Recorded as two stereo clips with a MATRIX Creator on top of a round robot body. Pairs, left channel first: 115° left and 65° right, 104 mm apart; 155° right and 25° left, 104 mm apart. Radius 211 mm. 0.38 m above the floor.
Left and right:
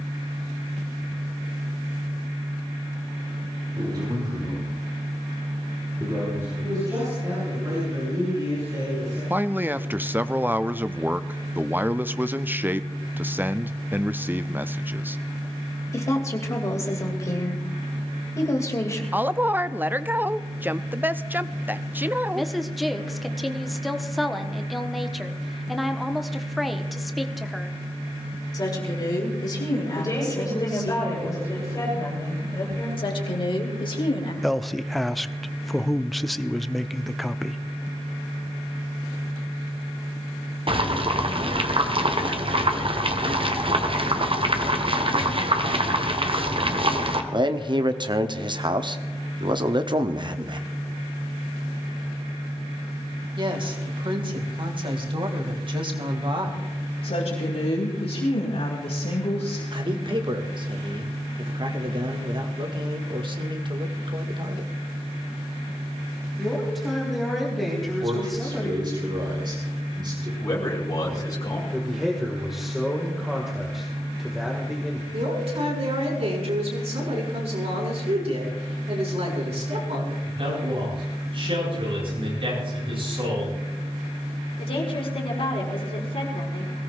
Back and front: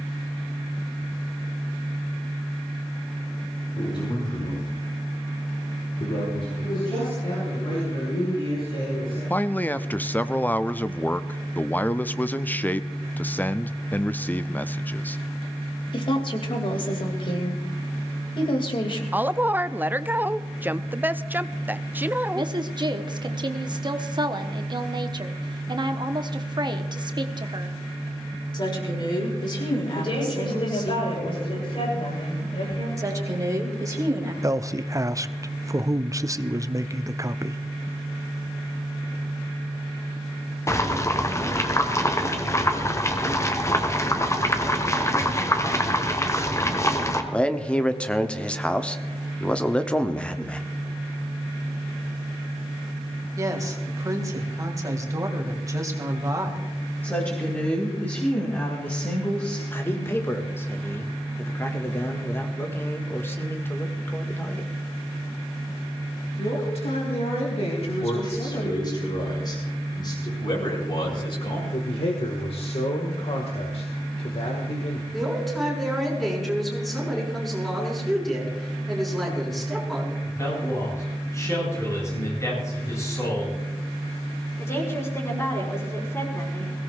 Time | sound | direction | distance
3.8 | a man speaking | 115° right | 4.5 m
6.6 | a man speaking | 120° right | 9 m
9.3 | a man speaking | 110° right | 0.8 m
15.9 | a woman speaking | 170° left | 3 m
19.1 | a woman speaking | 25° right | 0.8 m
22.4 | a woman speaking | 20° left | 1.5 m
28.5 | a woman speaking | 160° left | 5.5 m
29.9 | a woman speaking | 175° left | 10 m
33.0 | a woman speaking | 80° left | 3.5 m
34.4 | a man speaking | 25° left | 0.8 m
40.7 | boiling | 95° right | 1.3 m
47.3 | a man speaking | 80° right | 1.2 m
53.4 | a woman speaking | 35° right | 3 m
57.0 | a woman speaking | 135° left | 3.5 m
59.7 | a man speaking | 90° right | 2.5 m
66.4 | a man speaking | 160° right | 3.5 m
67.8 | a man speaking | 110° right | 5.5 m
70.4 | a man speaking | 165° left | 6 m
71.7 | a man speaking | 155° right | 2.5 m
75.1 | a man speaking | 70° right | 6 m
80.2 | a man speaking | 95° right | 10 m
84.6 | a woman speaking | 140° left | 5 m